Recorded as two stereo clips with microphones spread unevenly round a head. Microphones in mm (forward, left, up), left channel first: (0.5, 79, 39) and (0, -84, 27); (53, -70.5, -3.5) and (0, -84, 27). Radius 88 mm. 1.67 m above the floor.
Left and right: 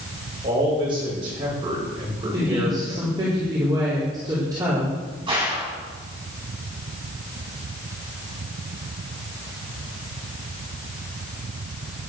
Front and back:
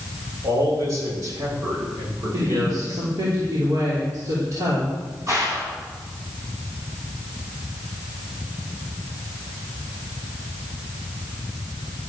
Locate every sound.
0.4 s a man speaking: 155° right, 8.5 m
2.3 s a woman speaking: 160° right, 5 m
5.3 s a gunshot: 155° right, 9 m